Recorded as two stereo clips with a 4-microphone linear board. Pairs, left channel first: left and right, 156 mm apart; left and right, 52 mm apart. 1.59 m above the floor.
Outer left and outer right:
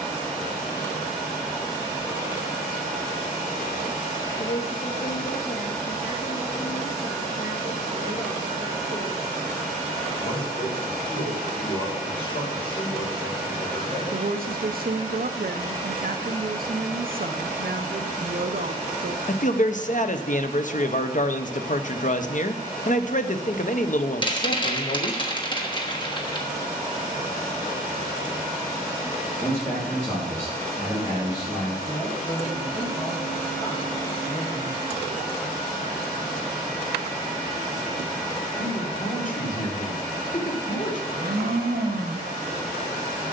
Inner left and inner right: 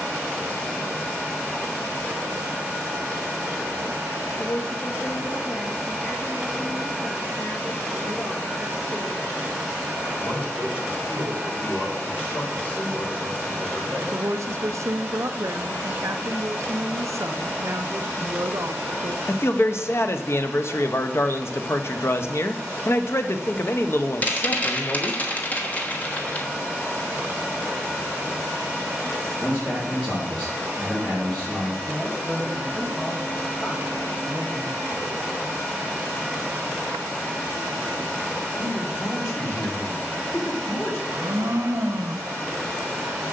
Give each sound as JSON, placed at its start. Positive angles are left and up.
{"t": 4.4, "sound": "a woman speaking", "side_deg": 80, "distance_m": 2.5}
{"t": 10.2, "sound": "a man speaking", "side_deg": 35, "distance_m": 4.5}
{"t": 14.1, "sound": "a woman speaking", "side_deg": -70, "distance_m": 0.6}
{"t": 19.3, "sound": "a man speaking", "side_deg": 55, "distance_m": 0.7}
{"t": 24.2, "sound": "a rattle", "side_deg": 30, "distance_m": 1.2}
{"t": 29.4, "sound": "a man speaking", "side_deg": 15, "distance_m": 3.5}
{"t": 31.8, "sound": "a man speaking", "side_deg": 40, "distance_m": 2.5}
{"t": 38.6, "sound": "a man speaking", "side_deg": 55, "distance_m": 2.5}
{"t": 41.1, "sound": "a blender", "side_deg": -75, "distance_m": 1.6}